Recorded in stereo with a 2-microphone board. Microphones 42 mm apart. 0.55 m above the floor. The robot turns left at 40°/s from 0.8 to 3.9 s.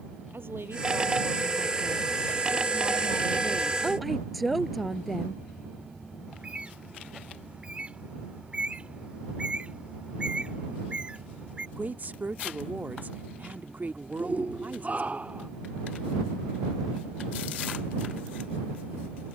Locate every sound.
0.3 s a woman speaking: 65° right; by 3.7 s 175° left
3.8 s a woman speaking: centre (ahead or behind)
6.3 s a bird: 30° right (ahead or behind)
11.8 s a woman speaking: 45° right (ahead or behind)
14.2 s a shout: 35° right (ahead or behind)